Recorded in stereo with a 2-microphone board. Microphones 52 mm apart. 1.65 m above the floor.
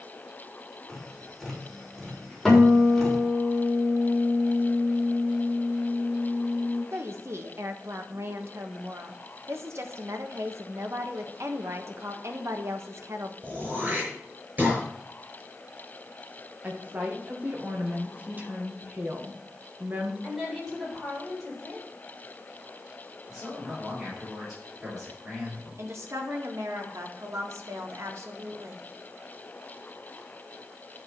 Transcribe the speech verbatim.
So you see, Eric Blount Land Home Moral. This is just another case of nobody with any right to call anybody else's kettle. At sight of the ornament, he turned pale. Remember? And then into the parlor to zip. So, not long afterwards, there was a grand... In discovering America, Columbus failed absolutely.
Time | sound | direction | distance
0.9 | tapping | centre (ahead or behind) | 4.5 m
2.5 | a guitar | 5° left (ahead or behind) | 4 m
6.9 | a woman speaking | 65° right (ahead or behind) | 1.3 m
13.4 | throat clearing | 35° right (ahead or behind) | 6 m
16.6 | a woman speaking | 35° right (ahead or behind) | 1.8 m
20.2 | a woman speaking | 10° right (ahead or behind) | 7 m
23.3 | a man speaking | 10° right (ahead or behind) | 6.5 m
25.8 | a woman speaking | 70° right (ahead or behind) | 2 m